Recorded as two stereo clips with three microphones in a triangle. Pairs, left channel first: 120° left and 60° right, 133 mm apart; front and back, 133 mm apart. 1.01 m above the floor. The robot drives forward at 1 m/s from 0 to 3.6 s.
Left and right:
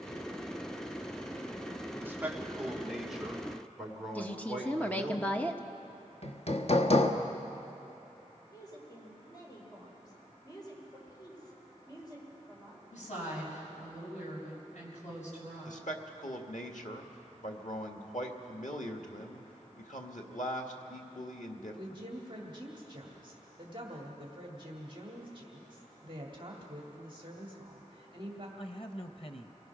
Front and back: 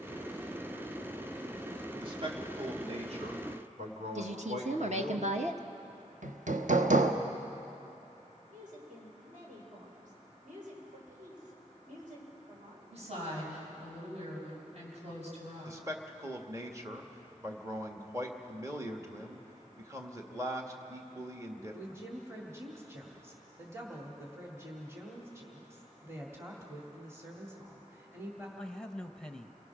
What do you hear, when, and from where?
2.0 s a man speaking: 130° right, 2.5 m; by 5.2 s 150° right, 4 m
4.2 s a woman speaking: 160° right, 1.2 m
6.2 s hammering: 160° left, 1.2 m
8.5 s a woman speaking: straight behind, 4.5 m
12.9 s a woman speaking: 145° left, 7 m
15.7 s a man speaking: 115° left, 2 m
21.7 s a woman speaking: 110° right, 2 m
28.6 s a man speaking: 85° left, 1.0 m